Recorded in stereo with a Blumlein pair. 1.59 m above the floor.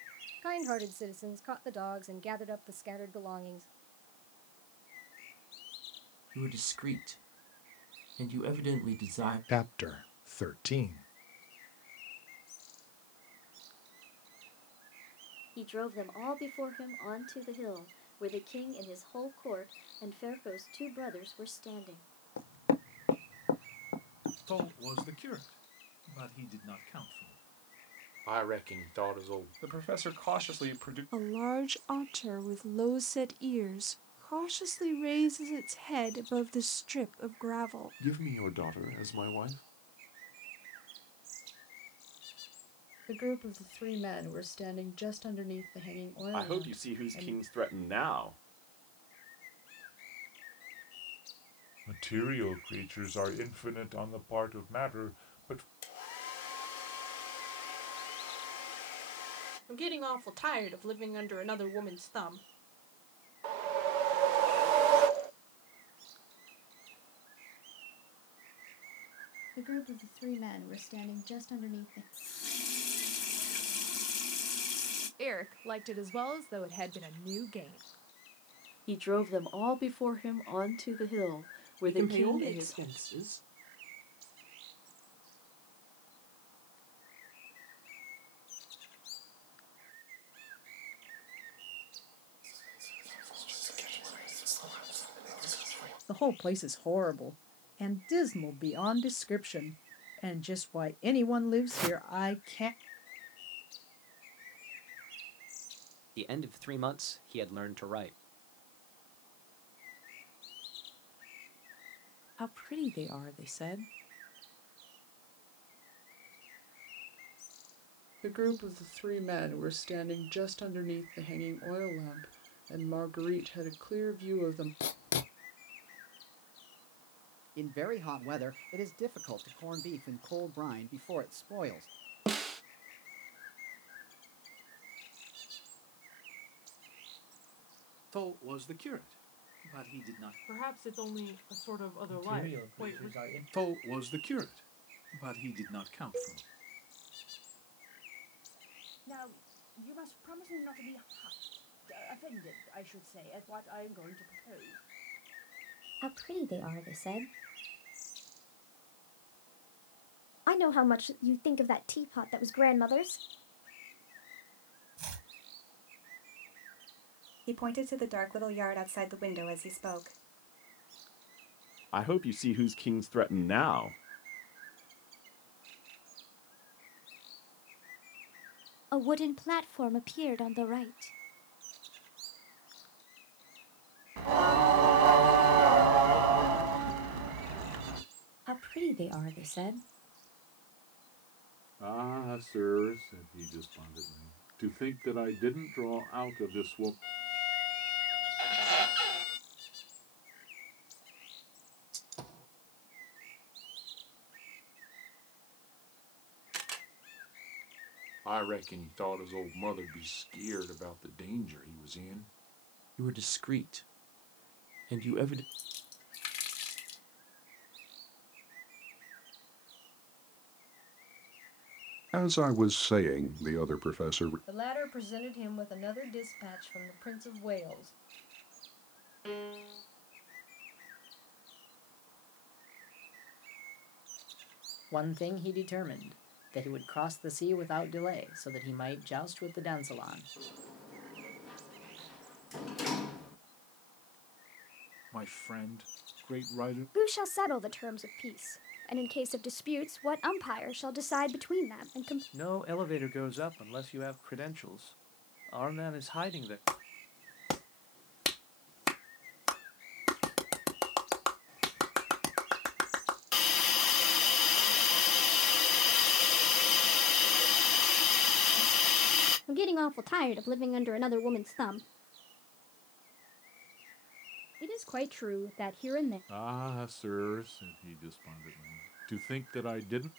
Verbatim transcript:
Kind-hearted citizens caught the dogs and gathered up the scattered belongings. You are discreet, and you evidently desire... Chapter thirteen. He drove them all before him onto the hill, where the king and his whole court and Ferko's two brothers were standing. Thought was the curate, but he did not count for it. I reckon he thought as old. The professor cautiously produced... A large otter with low-set ears cautiously raises its head above the strip of gravel. Give me your daughter as my wife. The group of the three men were standing just underneath the hanging oil. I hope you see whose kings threaten now. Material creatures are infinite on the part of matter, but... I'm getting awful tired of living under another woman's thumb. The group of the three men were standing just underneath the... Eric liked it as well as though it had been a new game. He drove them all before him onto the hill, where the king and his expenses. The whole place is horrible and dismal beyond description, and just why anyone lives here I can't. At the end of three months, he had learned to write. How pretty they are, they said. The group of the three men were standing just underneath the hanging oil lamp, and Marguerite had a clear view of them. In very hot weather, it is difficult to corn beef in cold brine before it spoils. Thought was the curate, but he did not. Perhaps it's only a sort of other life. Wait, Thought was the curate, but he did not count for it. Now, you must promise me not to be hurt, uh, offended, I should say, at what I am going to propose. How pretty they are, they said. I know how much you think of that teapot that was grandmother's. He pointed to the dark little yard outside the window as he spoke. I hope you see whose kings threaten now. A wooden platform appeared on the right. How pretty they are, they said. Ah, sir, said he despondently, to think that I didn't draw out of this woman. I reckon he thought his old mother'd be scared about the danger he was in. You were discreet, and you evidently... As I was saying, the other professor... The latter presented him with another dispatch from the Prince of Wales. One thing he determined, that he would cross the sea without delay, so that he might joust with the Dancelon. My friend, great writer... Who shall settle the terms of peace? And in case of disputes, what umpire shall decide between them and comp- No elevator goes up unless you have credentials. Our man is hiding there. I'm getting awful tired of living under another woman's thumb. It is quite true that here and there... Ah, sir, said he despondently, to think that I didn't...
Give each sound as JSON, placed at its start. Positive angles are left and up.
{"t": 0.4, "sound": "a woman speaking", "azimuth_deg": -35, "distance_m": 0.7}
{"t": 6.3, "sound": "a man speaking", "azimuth_deg": -40, "distance_m": 1.7}
{"t": 9.5, "sound": "a man speaking", "azimuth_deg": 35, "distance_m": 0.6}
{"t": 15.6, "sound": "a woman speaking", "azimuth_deg": 20, "distance_m": 1.3}
{"t": 22.4, "sound": "knocking", "azimuth_deg": 60, "distance_m": 1.0}
{"t": 24.5, "sound": "a man speaking", "azimuth_deg": 45, "distance_m": 1.2}
{"t": 28.3, "sound": "a man speaking", "azimuth_deg": -30, "distance_m": 1.4}
{"t": 29.6, "sound": "a man speaking", "azimuth_deg": -40, "distance_m": 1.3}
{"t": 31.1, "sound": "a woman speaking", "azimuth_deg": -20, "distance_m": 0.6}
{"t": 38.0, "sound": "a man speaking", "azimuth_deg": 60, "distance_m": 0.9}
{"t": 43.1, "sound": "a woman speaking", "azimuth_deg": 25, "distance_m": 1.6}
{"t": 46.3, "sound": "a man speaking", "azimuth_deg": -25, "distance_m": 1.4}
{"t": 51.9, "sound": "a man speaking", "azimuth_deg": 30, "distance_m": 1.6}
{"t": 55.8, "sound": "a hair dryer", "azimuth_deg": 50, "distance_m": 1.0}
{"t": 59.7, "sound": "a woman speaking", "azimuth_deg": -30, "distance_m": 1.5}
{"t": 63.4, "sound": "a whoosh", "azimuth_deg": -45, "distance_m": 0.6}
{"t": 69.6, "sound": "a woman speaking", "azimuth_deg": 50, "distance_m": 1.3}
{"t": 72.1, "sound": "a running tap", "azimuth_deg": 30, "distance_m": 1.6}
{"t": 75.2, "sound": "a woman speaking", "azimuth_deg": -15, "distance_m": 0.9}
{"t": 78.9, "sound": "a woman speaking", "azimuth_deg": 15, "distance_m": 1.2}
{"t": 81.8, "sound": "a woman speaking", "azimuth_deg": -55, "distance_m": 0.9}
{"t": 92.4, "sound": "whispering", "azimuth_deg": -50, "distance_m": 1.3}
{"t": 96.1, "sound": "a woman speaking", "azimuth_deg": 25, "distance_m": 1.0}
{"t": 101.7, "sound": "a whoosh", "azimuth_deg": -15, "distance_m": 0.8}
{"t": 106.2, "sound": "a man speaking", "azimuth_deg": -40, "distance_m": 0.8}
{"t": 112.4, "sound": "a woman speaking", "azimuth_deg": 15, "distance_m": 0.9}
{"t": 118.2, "sound": "a woman speaking", "azimuth_deg": -35, "distance_m": 1.4}
{"t": 124.8, "sound": "writing", "azimuth_deg": 55, "distance_m": 0.8}
{"t": 127.6, "sound": "a man speaking", "azimuth_deg": -40, "distance_m": 0.7}
{"t": 132.3, "sound": "a snare drum", "azimuth_deg": -10, "distance_m": 0.5}
{"t": 138.1, "sound": "a man speaking", "azimuth_deg": -35, "distance_m": 1.2}
{"t": 140.5, "sound": "a woman speaking", "azimuth_deg": 45, "distance_m": 1.1}
{"t": 142.1, "sound": "a man speaking", "azimuth_deg": -55, "distance_m": 1.1}
{"t": 143.5, "sound": "a man speaking", "azimuth_deg": -10, "distance_m": 1.1}
{"t": 146.1, "sound": "a cowbell", "azimuth_deg": -25, "distance_m": 0.7}
{"t": 149.1, "sound": "a woman speaking", "azimuth_deg": 15, "distance_m": 1.6}
{"t": 156.0, "sound": "a woman speaking", "azimuth_deg": -5, "distance_m": 1.4}
{"t": 160.5, "sound": "a woman speaking", "azimuth_deg": 60, "distance_m": 0.7}
{"t": 165.0, "sound": "chopping", "azimuth_deg": -35, "distance_m": 1.7}
{"t": 167.5, "sound": "a woman speaking", "azimuth_deg": -40, "distance_m": 1.4}
{"t": 171.9, "sound": "a man speaking", "azimuth_deg": 30, "distance_m": 0.6}
{"t": 178.9, "sound": "a woman speaking", "azimuth_deg": 40, "distance_m": 0.6}
{"t": 184.2, "sound": "singing", "azimuth_deg": -40, "distance_m": 1.6}
{"t": 188.5, "sound": "a woman speaking", "azimuth_deg": -20, "distance_m": 1.5}
{"t": 191.8, "sound": "a man speaking", "azimuth_deg": -20, "distance_m": 1.3}
{"t": 197.0, "sound": "a violin", "azimuth_deg": 40, "distance_m": 0.6}
{"t": 198.4, "sound": "a squeak", "azimuth_deg": -35, "distance_m": 1.7}
{"t": 201.9, "sound": "a gunshot", "azimuth_deg": -25, "distance_m": 1.0}
{"t": 206.5, "sound": "a camera shutter", "azimuth_deg": -20, "distance_m": 1.5}
{"t": 208.2, "sound": "a man speaking", "azimuth_deg": 0, "distance_m": 1.3}
{"t": 213.0, "sound": "a man speaking", "azimuth_deg": -35, "distance_m": 0.8}
{"t": 215.5, "sound": "a splash", "azimuth_deg": 40, "distance_m": 1.1}
{"t": 222.1, "sound": "a man speaking", "azimuth_deg": -10, "distance_m": 0.6}
{"t": 224.5, "sound": "a woman speaking", "azimuth_deg": 30, "distance_m": 1.7}
{"t": 229.2, "sound": "a piano", "azimuth_deg": -5, "distance_m": 1.4}
{"t": 234.9, "sound": "a man speaking", "azimuth_deg": 40, "distance_m": 1.0}
{"t": 240.4, "sound": "a sliding door", "azimuth_deg": 10, "distance_m": 1.0}
{"t": 245.1, "sound": "a man speaking", "azimuth_deg": 15, "distance_m": 1.1}
{"t": 246.9, "sound": "a woman speaking", "azimuth_deg": 15, "distance_m": 0.7}
{"t": 252.3, "sound": "a man speaking", "azimuth_deg": 25, "distance_m": 1.0}
{"t": 256.7, "sound": "a clap", "azimuth_deg": 10, "distance_m": 1.3}
{"t": 263.3, "sound": "a hiss", "azimuth_deg": 30, "distance_m": 0.8}
{"t": 269.5, "sound": "a woman speaking", "azimuth_deg": 20, "distance_m": 0.6}
{"t": 274.6, "sound": "a woman speaking", "azimuth_deg": 0, "distance_m": 0.6}
{"t": 276.3, "sound": "a man speaking", "azimuth_deg": 0, "distance_m": 0.7}